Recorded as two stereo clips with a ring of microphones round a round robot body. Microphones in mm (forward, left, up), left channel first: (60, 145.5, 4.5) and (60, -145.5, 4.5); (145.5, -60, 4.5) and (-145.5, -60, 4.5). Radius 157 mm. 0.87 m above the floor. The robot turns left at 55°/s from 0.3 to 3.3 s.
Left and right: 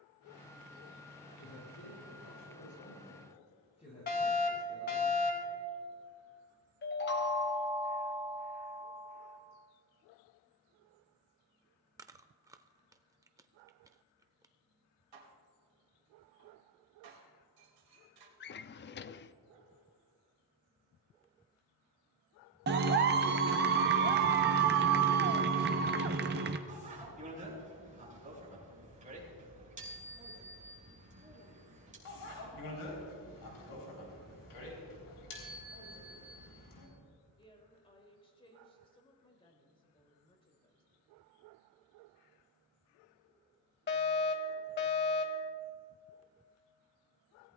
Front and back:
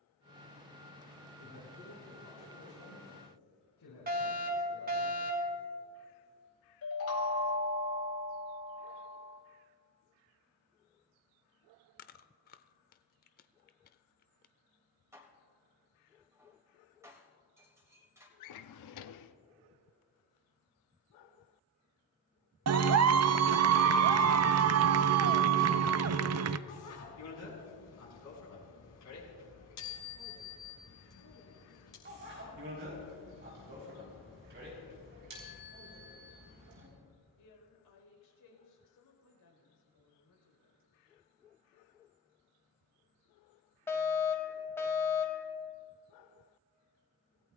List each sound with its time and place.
1.4 s a man speaking: 130° left, 7 m; by 5.1 s 25° left, 7 m
4.1 s a fire alarm: 135° left, 1.8 m
6.8 s a chime: 40° left, 1.0 m
12.0 s chewing: 20° right, 0.6 m
15.1 s dishes clattering: 100° right, 2.5 m
18.4 s a drawer: 35° left, 0.5 m
22.7 s a clap: 145° right, 0.5 m
26.7 s a bicycle bell: 25° right, 6.5 m
32.0 s a bicycle bell: 120° left, 3.5 m
37.4 s a woman speaking: 20° left, 4 m
43.9 s a fire alarm: 75° left, 1.5 m